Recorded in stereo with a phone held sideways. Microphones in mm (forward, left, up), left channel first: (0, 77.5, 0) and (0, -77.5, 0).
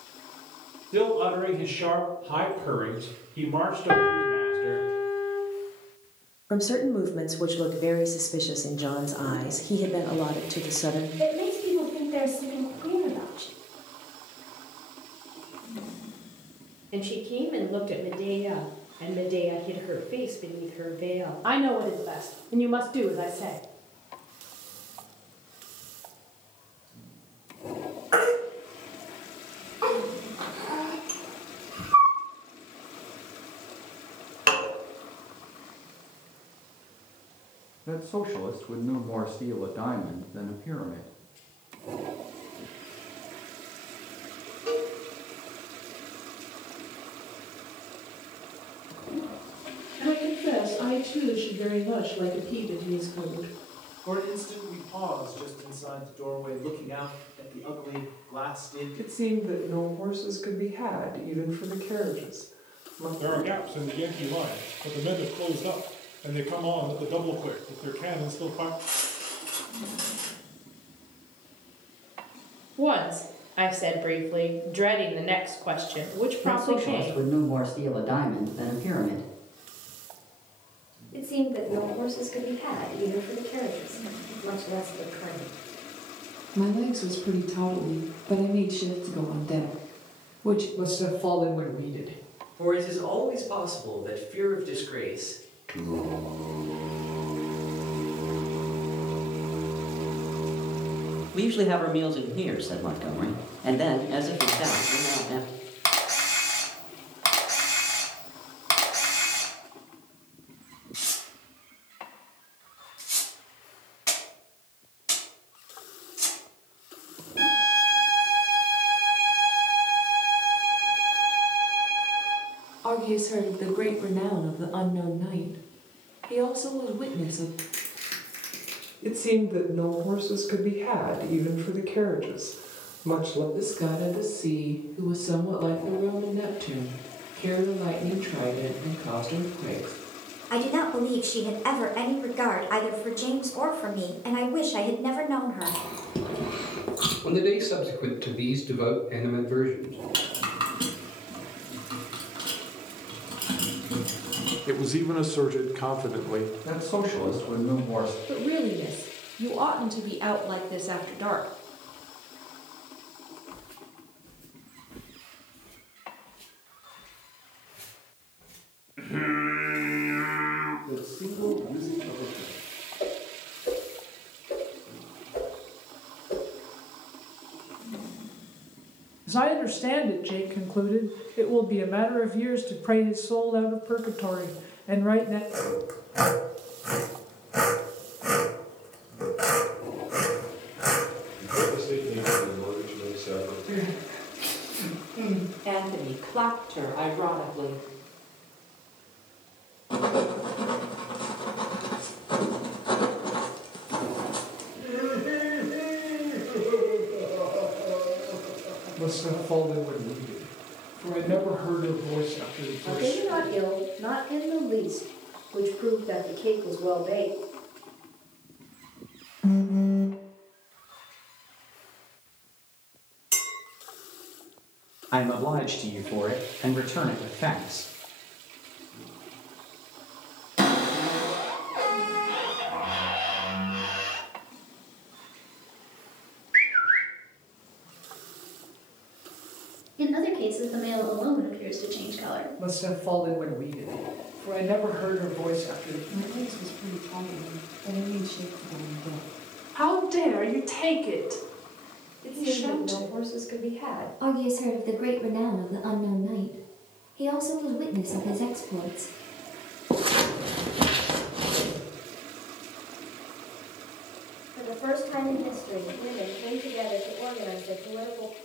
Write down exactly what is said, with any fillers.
Still uttering his sharp, high purrings, he marched over to his master. From certain movements which looked very suspicious in John's eyes, he had been allotted to the southern... It makes people think there's something queer about you. And she came and looked at Medea, and Medea hid her face beneath her veil. I know what is best, and you must do as I say. That socialist would no more steal a diamond than a pyramid. I confess, I too should very much like a peep into his code. For an instant we paused just inside the doorway, looking out at the ugly glass inn. It seemed that no horses could be had, even for the carriages. There are gaps in the Yankee line, but the men have closed up. And they come on at the double quick, with their cannons still firing. Once, I said briefly, dreading the next question, which promptly came. Socialists would no more steal a diamond than a pyramid. It seemed that no horses could be had, even for the carriages, much less the train. My legs was pretty towely, but I made shift to go on deck, which must have fallen when needed. For it is always possible that fear of disgrace We usually have our meals in here, said Montgomery. And then, as if in doubt, we now have... Argius heard of the great renown of the unknown knight. He also was witness of... It seemed that no horses could be had, even for the carriages, much like this god of the sea, who was somewhat like the Roman Neptune, carried a lightning trident and caused earthquakes. I do not believe she had ever any regard either for James or for me, and I wish I had never known her. On the day subsequent to these devout animadversions, it was even asserted confidently that socialists would no more. But really, miss, you oughtn't to be out like this after dark. The single music of a As I understand it, Jake concluded, it will be a matter of years to pray his soul out of purgatory, and right now... Anthony clapped her ironically. Must have fallen when needed, for I never heard her voice after the first... They were not ill, not in the least, which proved that the cake was well baked. Mm-hmm. I am obliged to you for it, and return it with thanks. In other cases, the male alone appears to change color. Must have fallen when we did, for I never heard her voice after... My voice was pretty tiny, and I need shape to go on deck. How dare you take it? It seemed that no horses could be had. Argius heard of the great renown of the unknown knight. He also was witness of his exploits. For the first time in history, women came together to organize a political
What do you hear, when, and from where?
0.9 s a man speaking: 70° right (ahead or behind), 1.1 m
3.9 s a piano: 15° left (ahead or behind), 1.0 m
6.5 s a woman speaking: 20° left (ahead or behind), 0.6 m
11.2 s a woman speaking: 5° left (ahead or behind), 1.4 m
16.9 s a woman speaking: 65° right (ahead or behind), 0.6 m
21.4 s a woman speaking: 20° right (ahead or behind), 0.5 m
28.1 s a baby crying: 25° right (ahead or behind), 1.0 m
31.1 s dishes clattering: 70° right (ahead or behind), 1.0 m
37.9 s a man speaking: 10° left (ahead or behind), 0.5 m
44.7 s a cowbell: 15° right (ahead or behind), 1.4 m
50.0 s a woman speaking: 50° left (ahead or behind), 2 m
54.0 s a man speaking: 55° left (ahead or behind), 2 m
59.0 s a woman speaking: 20° right (ahead or behind), 1.2 m
63.2 s a man speaking: 55° right (ahead or behind), 0.7 m
68.8 s cutlery clinking: 65° left (ahead or behind), 1.1 m
72.8 s a woman speaking: 55° right (ahead or behind), 0.7 m
76.4 s a man speaking: 40° left (ahead or behind), 1.2 m
81.1 s a woman speaking: 65° left (ahead or behind), 1.2 m
86.5 s a woman speaking: 10° left (ahead or behind), 0.9 m
90.8 s a man speaking: 30° left (ahead or behind), 0.9 m
92.6 s a man speaking: 55° right (ahead or behind), 1.9 m
95.7 s singing: 10° right (ahead or behind), 0.7 m
101.3 s a man speaking: centre (ahead or behind), 0.9 m
104.4 s a camera shutter: 20° left (ahead or behind), 0.8 m
110.9 s tearing paper: 20° left (ahead or behind), 1.5 m
117.4 s a violin: 75° right (ahead or behind), 1.0 m
122.8 s a woman speaking: 10° left (ahead or behind), 0.9 m
127.6 s a crack: 40° left (ahead or behind), 1.0 m
129.0 s a woman speaking: 55° right (ahead or behind), 1.1 m
133.5 s a woman speaking: 65° right (ahead or behind), 2.0 m
140.5 s a woman speaking: 15° left (ahead or behind), 0.9 m
145.6 s chewing: 30° left (ahead or behind), 0.8 m
147.2 s a man speaking: 80° left, 1.2 m
150.1 s a rattle: 30° right (ahead or behind), 0.8 m
154.7 s a man speaking: 5° right (ahead or behind), 0.6 m
156.7 s a man speaking: 40° left (ahead or behind), 2.0 m
158.3 s a woman speaking: 30° right (ahead or behind), 0.7 m
163.5 s footsteps: 25° left (ahead or behind), 1.2 m; by 168.6 s 45° left (ahead or behind), 3.5 m
169.0 s singing: centre (ahead or behind), 0.7 m
170.9 s a man speaking: 80° left, 0.9 m
173.0 s a whoosh: 75° left (ahead or behind), 0.6 m
179.3 s a woman speaking: 15° left (ahead or behind), 0.6 m
185.5 s sawing: centre (ahead or behind), 0.9 m
191.4 s a man speaking: 10° right (ahead or behind), 1.4 m
193.7 s crying: 45° right (ahead or behind), 1.6 m
195.7 s a woman speaking: 35° right (ahead or behind), 1.7 m
199.9 s writing: 30° left (ahead or behind), 0.6 m
204.8 s laughter: 50° right (ahead or behind), 2 m
209.0 s a man speaking: centre (ahead or behind), 0.7 m
212.8 s a woman speaking: 20° right (ahead or behind), 1.3 m
219.4 s a phone buzzing: 15° left (ahead or behind), 0.6 m
223.3 s a clink: 15° right (ahead or behind), 2.0 m
225.1 s a man speaking: 20° left (ahead or behind), 0.6 m
230.6 s a cupboard door: 65° right (ahead or behind), 1.3 m
236.5 s a bird: 65° right (ahead or behind), 0.6 m
240.0 s a woman speaking: 70° right (ahead or behind), 1.2 m
242.6 s a man speaking: 15° right (ahead or behind), 1.0 m
246.1 s a woman speaking: 25° left (ahead or behind), 1.5 m
249.8 s a woman speaking: 5° left (ahead or behind), 1.2 m
252.2 s a woman speaking: 45° left (ahead or behind), 2.0 m
254.2 s a woman speaking: 65° right (ahead or behind), 1.5 m
259.9 s scissors: 35° right (ahead or behind), 0.6 m
264.6 s a woman speaking: 65° left (ahead or behind), 1.5 m